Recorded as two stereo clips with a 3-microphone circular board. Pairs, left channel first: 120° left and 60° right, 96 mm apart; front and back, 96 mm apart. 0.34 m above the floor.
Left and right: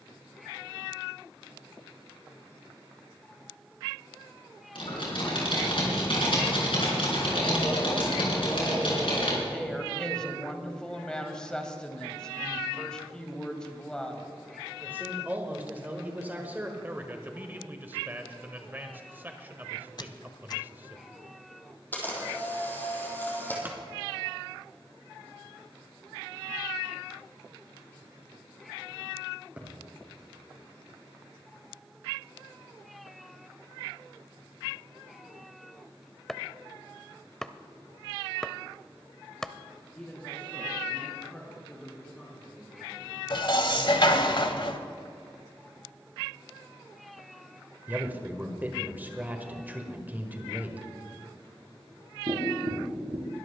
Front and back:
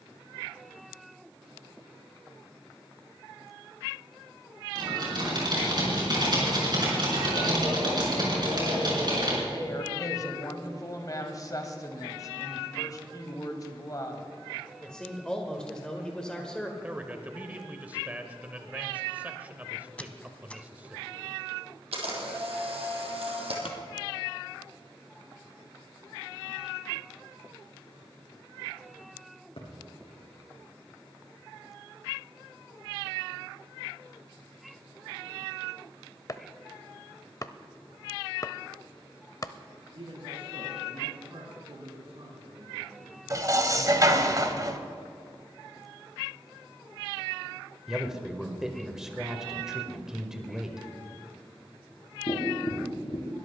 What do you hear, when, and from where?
4.8 s typing on a keyboard: 140° left, 4.5 m
9.5 s a woman speaking: 40° left, 1.7 m
14.8 s a man speaking: 60° right, 1.3 m
16.8 s a man speaking: 115° right, 1.0 m
20.0 s a squeak: 75° left, 0.7 m
21.9 s a camera shutter: 170° right, 3.5 m
23.6 s a pop: 10° left, 1.9 m
29.6 s a thud: 15° left, 3.5 m
36.3 s chopping: 35° left, 0.6 m
39.9 s a man speaking: 160° right, 3.5 m
43.3 s dishes clattering: 135° left, 0.9 m
47.9 s a man speaking: 105° right, 1.6 m
52.3 s tapping: 30° right, 4.5 m